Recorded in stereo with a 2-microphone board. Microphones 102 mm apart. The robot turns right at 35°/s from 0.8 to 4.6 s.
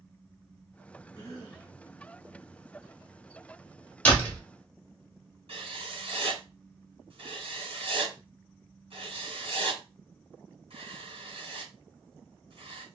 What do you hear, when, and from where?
1.1 s a cough: 35° left (ahead or behind), 1.8 m
4.0 s a door slam: 15° left (ahead or behind), 1.1 m; by 4.4 s 20° left (ahead or behind), 1.1 m
5.5 s writing: 65° right (ahead or behind), 1.4 m